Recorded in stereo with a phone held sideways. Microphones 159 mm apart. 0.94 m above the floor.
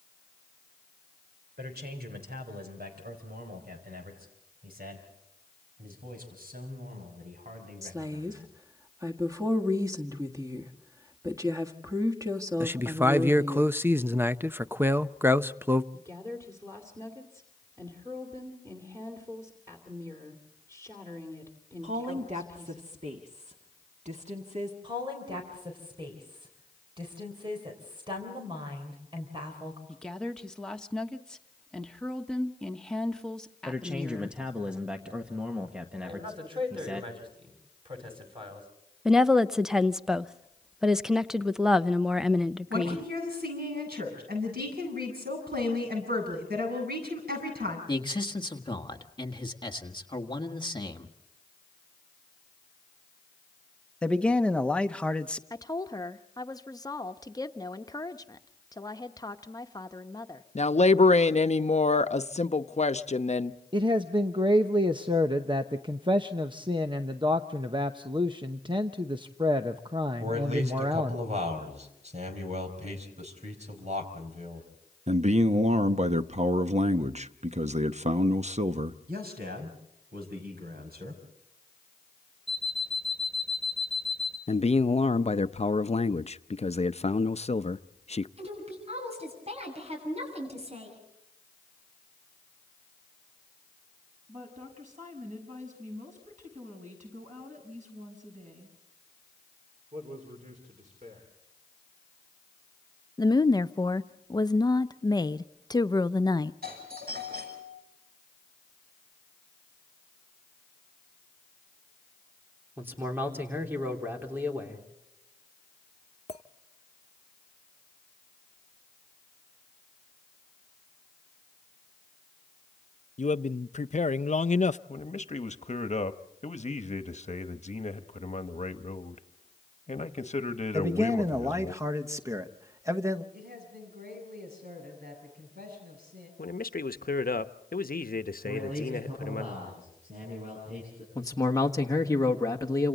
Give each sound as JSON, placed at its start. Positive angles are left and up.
{"t": 1.6, "sound": "a man speaking", "side_deg": -80, "distance_m": 3.5}
{"t": 7.8, "sound": "a woman speaking", "side_deg": -20, "distance_m": 1.7}
{"t": 12.6, "sound": "a man speaking", "side_deg": -15, "distance_m": 0.6}
{"t": 15.9, "sound": "a woman speaking", "side_deg": -20, "distance_m": 2.5}
{"t": 21.8, "sound": "a woman speaking", "side_deg": -45, "distance_m": 1.9}
{"t": 24.8, "sound": "a woman speaking", "side_deg": -30, "distance_m": 4.0}
{"t": 29.9, "sound": "a woman speaking", "side_deg": 5, "distance_m": 1.1}
{"t": 33.6, "sound": "a man speaking", "side_deg": -5, "distance_m": 1.3}
{"t": 36.0, "sound": "a man speaking", "side_deg": -35, "distance_m": 6.5}
{"t": 39.0, "sound": "a woman speaking", "side_deg": -5, "distance_m": 0.6}
{"t": 42.7, "sound": "a woman speaking", "side_deg": -70, "distance_m": 8.5}
{"t": 47.9, "sound": "a man speaking", "side_deg": 30, "distance_m": 1.6}
{"t": 54.0, "sound": "a man speaking", "side_deg": 5, "distance_m": 0.8}
{"t": 55.5, "sound": "a woman speaking", "side_deg": 25, "distance_m": 0.9}
{"t": 60.5, "sound": "a woman speaking", "side_deg": 45, "distance_m": 0.8}
{"t": 63.7, "sound": "a man speaking", "side_deg": -30, "distance_m": 0.8}
{"t": 70.2, "sound": "a man speaking", "side_deg": -45, "distance_m": 4.5}
{"t": 75.1, "sound": "a man speaking", "side_deg": -45, "distance_m": 0.8}
{"t": 79.1, "sound": "a man speaking", "side_deg": -80, "distance_m": 6.0}
{"t": 82.5, "sound": "an alarm clock", "side_deg": 0, "distance_m": 2.5}
{"t": 84.5, "sound": "a man speaking", "side_deg": 40, "distance_m": 0.5}
{"t": 88.4, "sound": "a woman speaking", "side_deg": -40, "distance_m": 8.5}
{"t": 94.3, "sound": "a woman speaking", "side_deg": -50, "distance_m": 6.0}
{"t": 99.9, "sound": "a man speaking", "side_deg": -50, "distance_m": 3.5}
{"t": 103.2, "sound": "a woman speaking", "side_deg": 25, "distance_m": 0.6}
{"t": 106.6, "sound": "a doorbell", "side_deg": -75, "distance_m": 6.0}
{"t": 112.8, "sound": "a man speaking", "side_deg": -10, "distance_m": 3.0}
{"t": 116.3, "sound": "a clink", "side_deg": 45, "distance_m": 0.8}
{"t": 123.2, "sound": "a man speaking", "side_deg": 50, "distance_m": 0.5}
{"t": 124.9, "sound": "a man speaking", "side_deg": 45, "distance_m": 1.0}
{"t": 130.7, "sound": "a man speaking", "side_deg": -20, "distance_m": 1.2}
{"t": 133.3, "sound": "a man speaking", "side_deg": -80, "distance_m": 8.0}
{"t": 136.4, "sound": "a man speaking", "side_deg": 65, "distance_m": 0.8}
{"t": 138.4, "sound": "a man speaking", "side_deg": -45, "distance_m": 9.5}
{"t": 141.2, "sound": "a man speaking", "side_deg": 20, "distance_m": 1.3}